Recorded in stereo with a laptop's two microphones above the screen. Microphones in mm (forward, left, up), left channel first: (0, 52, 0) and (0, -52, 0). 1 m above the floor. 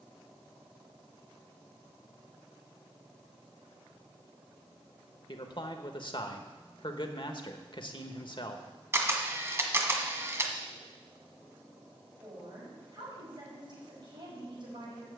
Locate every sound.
5.3 s a man speaking: 55° left (ahead or behind), 1.0 m
8.9 s a camera shutter: 25° right (ahead or behind), 1.6 m
12.2 s a woman speaking: 45° right (ahead or behind), 6.5 m